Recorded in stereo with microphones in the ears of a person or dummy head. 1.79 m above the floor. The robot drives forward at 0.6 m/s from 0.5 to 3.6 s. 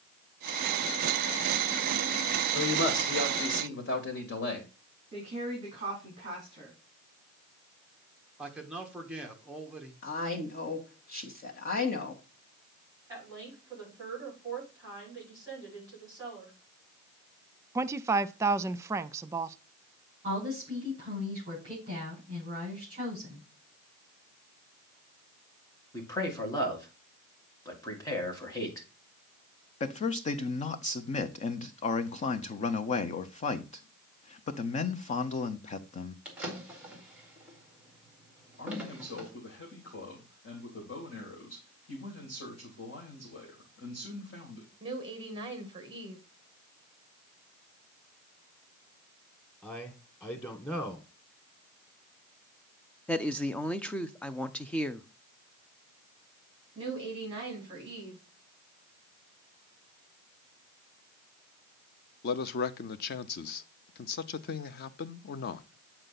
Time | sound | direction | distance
2.5 | a man speaking | 80° left | 2 m
5.1 | a woman speaking | 30° right (ahead or behind) | 3.5 m
8.4 | a man speaking | 5° right (ahead or behind) | 1.4 m
10.0 | a woman speaking | 50° left (ahead or behind) | 1.4 m
13.1 | a woman speaking | 20° right (ahead or behind) | 6.5 m
17.8 | a woman speaking | 20° right (ahead or behind) | 0.5 m
20.2 | a woman speaking | 25° right (ahead or behind) | 5.5 m
25.9 | a man speaking | 20° left (ahead or behind) | 1.9 m
29.8 | a man speaking | 40° left (ahead or behind) | 0.8 m
36.2 | a drawer | 5° right (ahead or behind) | 2.0 m
38.6 | a man speaking | 70° left (ahead or behind) | 2.5 m
44.8 | a woman speaking | 25° right (ahead or behind) | 1.5 m
49.6 | a man speaking | 10° left (ahead or behind) | 1.1 m
53.1 | a woman speaking | 10° left (ahead or behind) | 0.5 m
56.8 | a woman speaking | 25° right (ahead or behind) | 4.5 m
62.2 | a man speaking | 60° left (ahead or behind) | 0.6 m